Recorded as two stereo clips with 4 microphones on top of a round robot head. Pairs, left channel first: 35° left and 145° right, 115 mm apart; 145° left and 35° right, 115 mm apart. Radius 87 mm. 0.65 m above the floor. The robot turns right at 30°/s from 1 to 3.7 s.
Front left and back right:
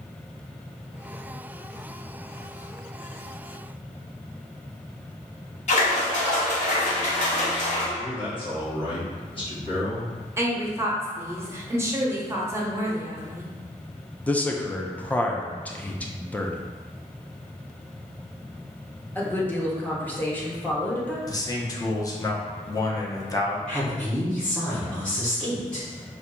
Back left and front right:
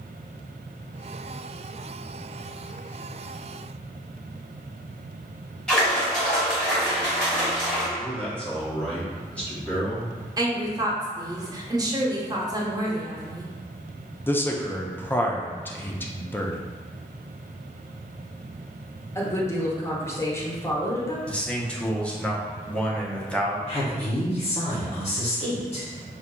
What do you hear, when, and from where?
5.7 s a splash: 60° left, 1.3 m
8.0 s a man speaking: 65° left, 1.4 m
10.4 s a woman speaking: 85° right, 0.9 m
14.3 s a man speaking: 95° left, 0.6 m
19.1 s a woman speaking: 100° left, 1.0 m
21.3 s a man speaking: 70° left, 0.8 m
23.7 s a man speaking: 115° left, 1.8 m